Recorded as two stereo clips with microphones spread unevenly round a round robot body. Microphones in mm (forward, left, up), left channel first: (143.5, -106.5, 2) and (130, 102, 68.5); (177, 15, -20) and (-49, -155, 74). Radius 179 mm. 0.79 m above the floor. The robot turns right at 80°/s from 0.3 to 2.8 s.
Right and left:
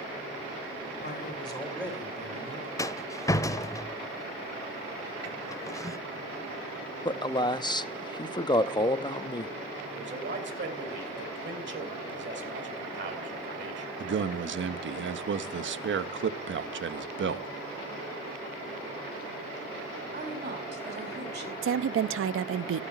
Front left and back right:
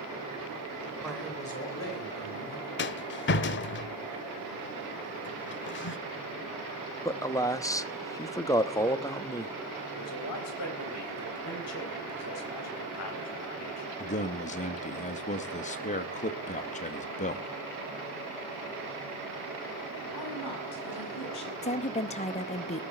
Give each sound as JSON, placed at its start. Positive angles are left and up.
{"t": 1.0, "sound": "a man speaking", "azimuth_deg": -55, "distance_m": 3.5}
{"t": 2.8, "sound": "a rattle", "azimuth_deg": 10, "distance_m": 0.5}
{"t": 7.0, "sound": "a man speaking", "azimuth_deg": -30, "distance_m": 1.0}
{"t": 9.9, "sound": "a man speaking", "azimuth_deg": 65, "distance_m": 3.5}
{"t": 14.0, "sound": "a man speaking", "azimuth_deg": 70, "distance_m": 1.0}
{"t": 20.1, "sound": "a woman speaking", "azimuth_deg": 55, "distance_m": 6.0}
{"t": 21.6, "sound": "a woman speaking", "azimuth_deg": 80, "distance_m": 0.5}